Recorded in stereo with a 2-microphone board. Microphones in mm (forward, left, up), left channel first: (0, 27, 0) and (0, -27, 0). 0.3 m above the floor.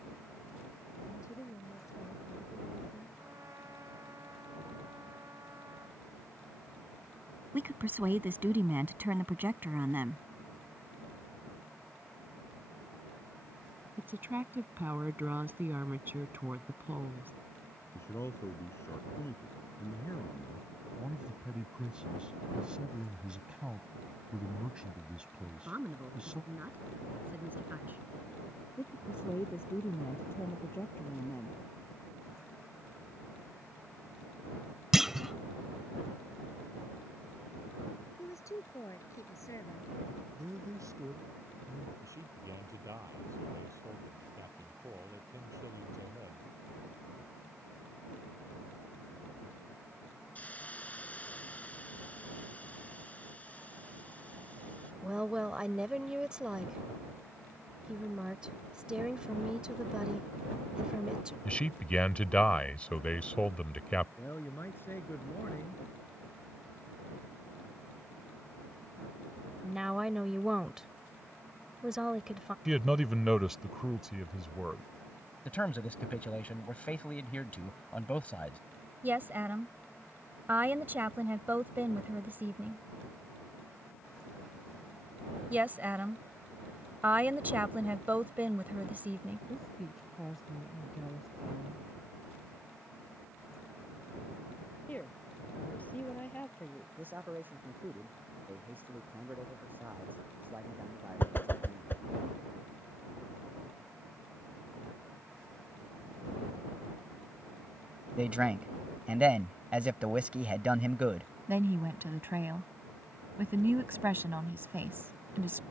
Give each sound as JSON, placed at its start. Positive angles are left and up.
{"t": 1.1, "sound": "a woman speaking", "side_deg": 75}
{"t": 3.2, "sound": "a trumpet", "side_deg": -85}
{"t": 7.5, "sound": "a woman speaking", "side_deg": -40}
{"t": 14.0, "sound": "a woman speaking", "side_deg": -40}
{"t": 17.9, "sound": "a man speaking", "side_deg": 60}
{"t": 21.0, "sound": "a man speaking", "side_deg": -20}
{"t": 25.4, "sound": "a woman speaking", "side_deg": -35}
{"t": 28.8, "sound": "a woman speaking", "side_deg": 50}
{"t": 34.9, "sound": "a clunk", "side_deg": -10}
{"t": 38.2, "sound": "a woman speaking", "side_deg": 75}
{"t": 40.4, "sound": "a man speaking", "side_deg": -85}
{"t": 42.0, "sound": "a man speaking", "side_deg": -80}
{"t": 50.4, "sound": "a hiss", "side_deg": 30}
{"t": 55.0, "sound": "a woman speaking", "side_deg": -20}
{"t": 61.5, "sound": "a man speaking", "side_deg": 20}
{"t": 64.2, "sound": "a man speaking", "side_deg": 45}
{"t": 69.6, "sound": "a woman speaking", "side_deg": -15}
{"t": 72.7, "sound": "a man speaking", "side_deg": -10}
{"t": 75.5, "sound": "a man speaking", "side_deg": 25}
{"t": 79.0, "sound": "a woman speaking", "side_deg": -40}
{"t": 85.5, "sound": "a woman speaking", "side_deg": -35}
{"t": 89.5, "sound": "a woman speaking", "side_deg": -5}
{"t": 94.9, "sound": "a woman speaking", "side_deg": 30}
{"t": 97.0, "sound": "a man speaking", "side_deg": -40}
{"t": 101.2, "sound": "a whoosh", "side_deg": 40}
{"t": 108.2, "sound": "a man speaking", "side_deg": -25}
{"t": 111.5, "sound": "a woman speaking", "side_deg": -45}